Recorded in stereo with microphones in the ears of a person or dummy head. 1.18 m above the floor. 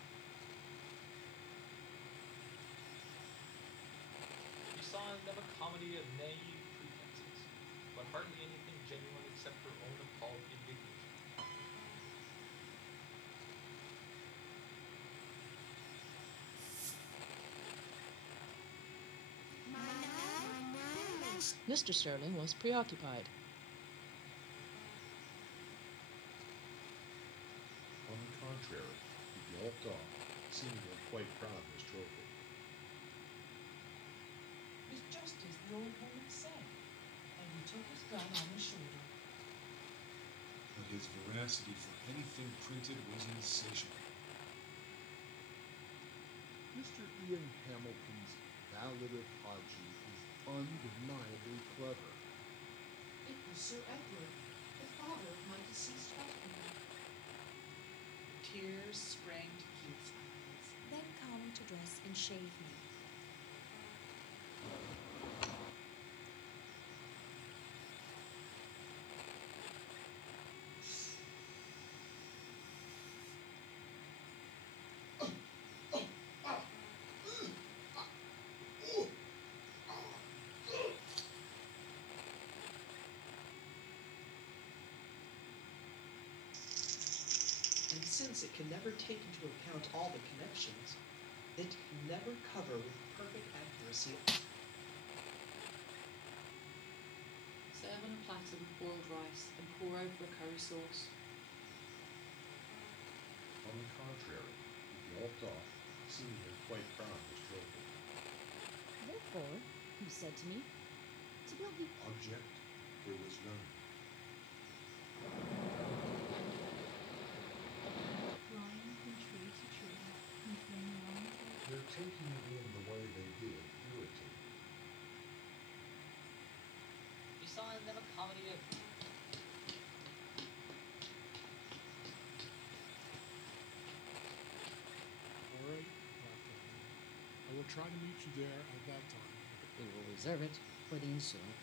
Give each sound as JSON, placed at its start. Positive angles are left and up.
{"t": 4.8, "sound": "a man speaking", "side_deg": 10, "distance_m": 4.5}
{"t": 11.4, "sound": "a piano", "side_deg": -40, "distance_m": 0.6}
{"t": 16.6, "sound": "a whoosh", "side_deg": -35, "distance_m": 1.2}
{"t": 19.5, "sound": "a cupboard door", "side_deg": 50, "distance_m": 0.6}
{"t": 21.7, "sound": "a woman speaking", "side_deg": -25, "distance_m": 0.5}
{"t": 28.1, "sound": "a man speaking", "side_deg": -10, "distance_m": 1.4}
{"t": 34.9, "sound": "a woman speaking", "side_deg": 15, "distance_m": 8.5}
{"t": 38.1, "sound": "a microwave", "side_deg": 5, "distance_m": 7.0}
{"t": 40.7, "sound": "a man speaking", "side_deg": -35, "distance_m": 3.0}
{"t": 46.7, "sound": "a man speaking", "side_deg": -15, "distance_m": 0.9}
{"t": 53.2, "sound": "a woman speaking", "side_deg": 20, "distance_m": 5.5}
{"t": 58.3, "sound": "a woman speaking", "side_deg": 5, "distance_m": 3.5}
{"t": 60.8, "sound": "a woman speaking", "side_deg": 60, "distance_m": 1.1}
{"t": 64.6, "sound": "a bell", "side_deg": 25, "distance_m": 0.8}
{"t": 70.8, "sound": "breathing", "side_deg": -10, "distance_m": 7.5}
{"t": 75.2, "sound": "a shout", "side_deg": 15, "distance_m": 7.5}
{"t": 81.1, "sound": "scissors", "side_deg": -5, "distance_m": 1.7}
{"t": 86.5, "sound": "crumpling", "side_deg": -60, "distance_m": 1.0}
{"t": 87.9, "sound": "a man speaking", "side_deg": 20, "distance_m": 5.0}
{"t": 94.3, "sound": "crumpling", "side_deg": 0, "distance_m": 0.8}
{"t": 97.7, "sound": "a woman speaking", "side_deg": 5, "distance_m": 2.5}
{"t": 103.6, "sound": "a man speaking", "side_deg": 0, "distance_m": 1.9}
{"t": 109.0, "sound": "a woman speaking", "side_deg": -20, "distance_m": 0.6}
{"t": 112.0, "sound": "a man speaking", "side_deg": 20, "distance_m": 3.5}
{"t": 115.2, "sound": "a splash", "side_deg": 25, "distance_m": 1.0}
{"t": 118.5, "sound": "a woman speaking", "side_deg": -5, "distance_m": 8.5}
{"t": 121.7, "sound": "a man speaking", "side_deg": -5, "distance_m": 7.0}
{"t": 127.4, "sound": "a man speaking", "side_deg": 5, "distance_m": 9.0}
{"t": 128.7, "sound": "running footsteps", "side_deg": -50, "distance_m": 2.0}
{"t": 135.5, "sound": "a man speaking", "side_deg": 55, "distance_m": 0.7}
{"t": 139.8, "sound": "a man speaking", "side_deg": 30, "distance_m": 0.7}